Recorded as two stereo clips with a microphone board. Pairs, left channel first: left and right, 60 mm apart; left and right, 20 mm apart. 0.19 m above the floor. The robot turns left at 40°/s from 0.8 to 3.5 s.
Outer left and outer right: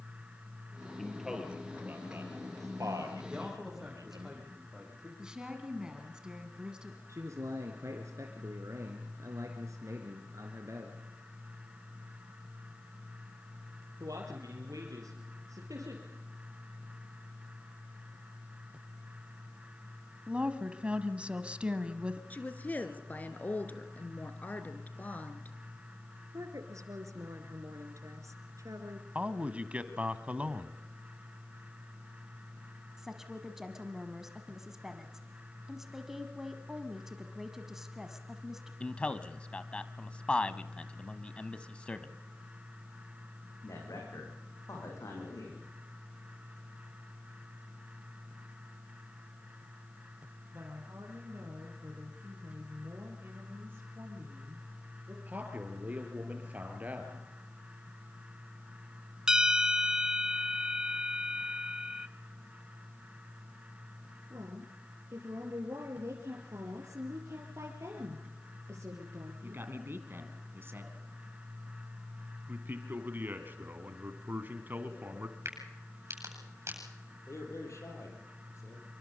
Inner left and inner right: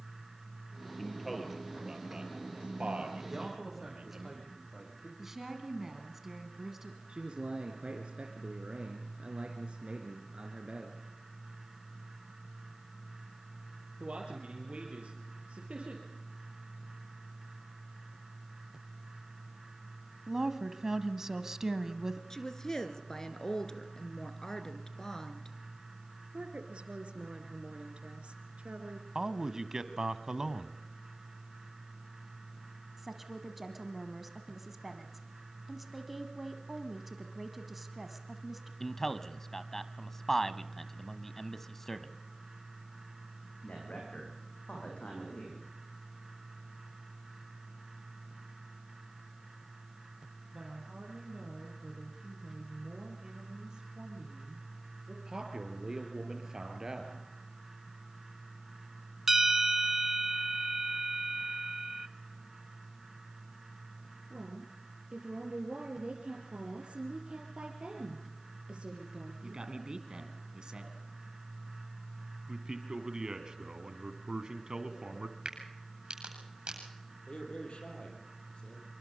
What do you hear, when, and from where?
1.0 s a man speaking: centre (ahead or behind), 5.5 m; by 4.3 s 70° right (ahead or behind), 5.5 m
3.3 s a man speaking: 15° right (ahead or behind), 8 m; by 5.1 s 5° right (ahead or behind), 8 m
5.2 s a woman speaking: 15° right (ahead or behind), 2 m
7.1 s a man speaking: 55° right (ahead or behind), 2 m
14.0 s a man speaking: 70° right (ahead or behind), 4 m
20.3 s a woman speaking: 20° right (ahead or behind), 1.3 m
22.3 s a woman speaking: 25° left (ahead or behind), 2 m
26.3 s a woman speaking: 65° right (ahead or behind), 2.5 m
29.1 s a man speaking: 25° right (ahead or behind), 1.0 m
33.0 s a woman speaking: 5° right (ahead or behind), 1.2 m
38.8 s a man speaking: 20° left (ahead or behind), 1.0 m
43.6 s a man speaking: 65° left (ahead or behind), 9.5 m
50.5 s a woman speaking: 35° right (ahead or behind), 5 m
55.2 s a man speaking: 30° right (ahead or behind), 4.5 m
59.3 s a bell: 10° right (ahead or behind), 0.7 m
64.3 s a woman speaking: 50° right (ahead or behind), 3.5 m
69.4 s a man speaking: 40° right (ahead or behind), 2.0 m
72.5 s a man speaking: 35° right (ahead or behind), 1.7 m
75.5 s a crack: 50° right (ahead or behind), 9 m
77.3 s a man speaking: 55° left (ahead or behind), 6.5 m